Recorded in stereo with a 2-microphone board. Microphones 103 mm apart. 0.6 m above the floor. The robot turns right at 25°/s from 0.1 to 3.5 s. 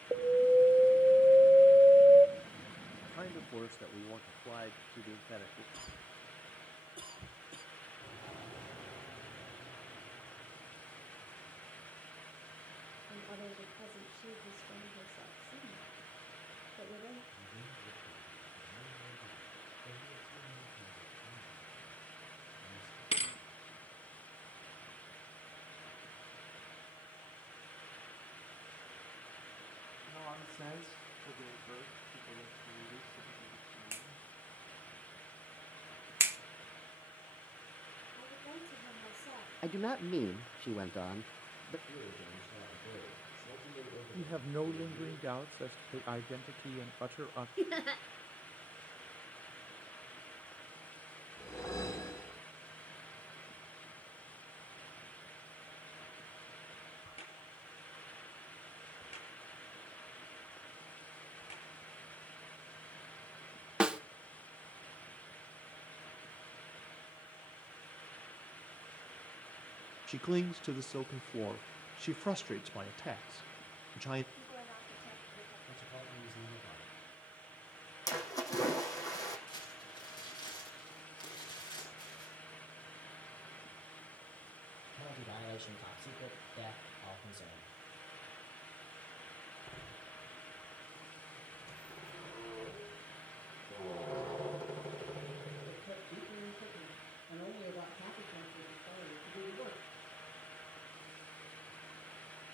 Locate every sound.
0.1 s an alarm: 20° right (ahead or behind), 1.5 m; by 2.3 s 10° right (ahead or behind), 1.5 m
3.0 s a man speaking: 20° left (ahead or behind), 0.9 m; by 5.6 s 25° left (ahead or behind), 0.9 m
5.7 s a cough: 55° right (ahead or behind), 0.9 m
8.0 s an explosion: 60° left (ahead or behind), 10 m
13.1 s a woman speaking: 20° right (ahead or behind), 2.5 m
17.3 s a man speaking: 60° left (ahead or behind), 9.5 m
23.1 s a thud: 70° left (ahead or behind), 1.6 m
30.1 s a man speaking: 10° left (ahead or behind), 4 m
33.9 s a clap: 20° right (ahead or behind), 1.3 m
38.2 s a woman speaking: 75° left (ahead or behind), 9 m
39.6 s a man speaking: 10° left (ahead or behind), 0.6 m
41.9 s a man speaking: 85° left, 6.5 m
44.1 s a woman speaking: 20° right (ahead or behind), 0.6 m
47.6 s laughter: 10° left (ahead or behind), 1.2 m
51.4 s a whoosh: 35° left (ahead or behind), 0.6 m
57.0 s a crack: 85° left, 5.5 m
63.8 s a snare drum: 10° right (ahead or behind), 0.8 m
70.1 s a man speaking: 5° left (ahead or behind), 0.7 m
74.3 s a woman speaking: 20° left (ahead or behind), 4.5 m
75.7 s a man speaking: 50° left (ahead or behind), 3.5 m
78.1 s a splash: 35° left (ahead or behind), 4 m
79.5 s crumpling: 50° left (ahead or behind), 9.5 m
85.0 s a man speaking: 50° left (ahead or behind), 8 m
89.6 s a door slam: 35° left (ahead or behind), 7.5 m
95.7 s a man speaking: 75° left (ahead or behind), 9.5 m